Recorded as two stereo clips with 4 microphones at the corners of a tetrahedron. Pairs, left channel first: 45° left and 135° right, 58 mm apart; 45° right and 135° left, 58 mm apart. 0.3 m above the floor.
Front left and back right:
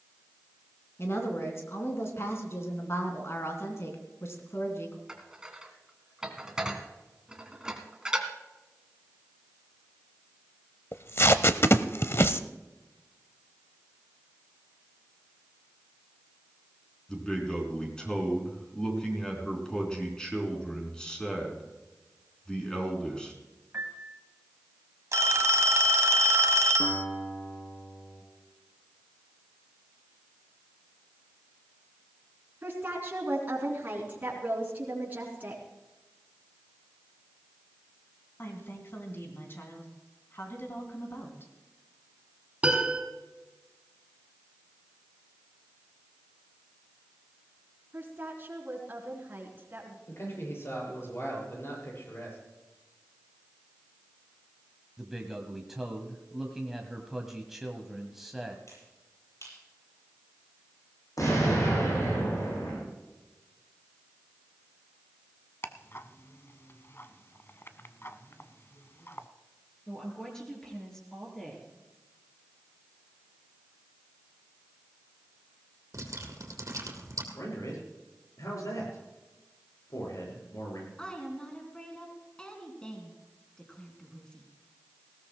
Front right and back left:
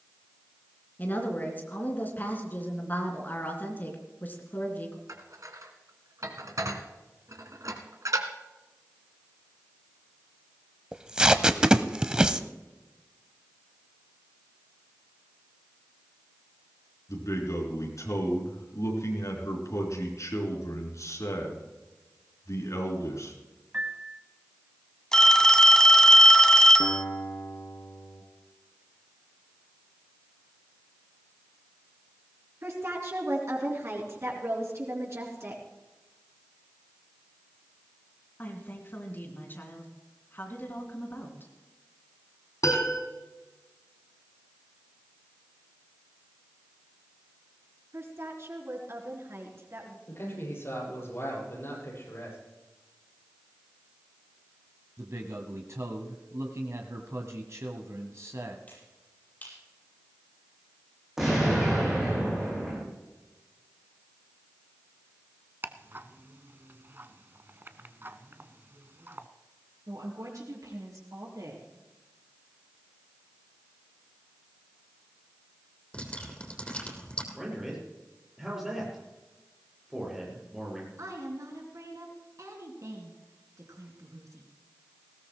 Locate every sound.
1.0 s a woman speaking: 10° left, 3.5 m
5.1 s dishes clattering: 150° left, 1.7 m
10.9 s tape being pulled: 65° left, 0.7 m
17.1 s a man speaking: 30° right, 4 m
23.7 s a piano: 170° right, 2 m
25.1 s a phone ringing: 120° right, 1.0 m
26.8 s a guitar: 10° right, 2.5 m
32.6 s a woman speaking: 170° left, 4.5 m
38.4 s a woman speaking: 5° left, 3.5 m
42.6 s a piano: 65° right, 5 m
47.9 s a woman speaking: 175° left, 4.5 m
50.1 s a man speaking: straight ahead, 8 m
55.0 s a man speaking: 140° left, 1.5 m
58.7 s a finger snap: 20° left, 9 m
61.2 s an explosion: 55° left, 8.5 m
65.6 s ticking: 85° left, 0.8 m
69.9 s a woman speaking: 120° left, 5.5 m
75.9 s dripping: 115° right, 3 m
77.3 s a man speaking: 50° left, 7 m
81.0 s a woman speaking: 120° left, 3.5 m